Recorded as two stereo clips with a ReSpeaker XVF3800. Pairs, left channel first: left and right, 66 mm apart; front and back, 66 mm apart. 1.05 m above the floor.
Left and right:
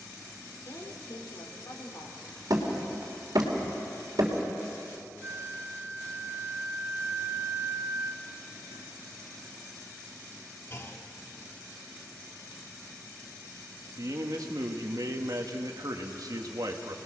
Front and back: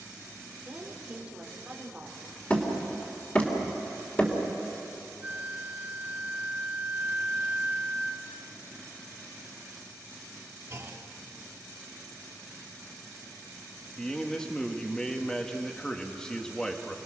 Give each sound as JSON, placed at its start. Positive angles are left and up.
{"t": 0.6, "sound": "a woman speaking", "azimuth_deg": 105, "distance_m": 3.5}
{"t": 2.5, "sound": "hammering", "azimuth_deg": -70, "distance_m": 3.0}
{"t": 5.2, "sound": "a flute", "azimuth_deg": -130, "distance_m": 0.8}
{"t": 10.7, "sound": "a clunk", "azimuth_deg": 135, "distance_m": 1.3}
{"t": 14.0, "sound": "a man speaking", "azimuth_deg": -80, "distance_m": 1.8}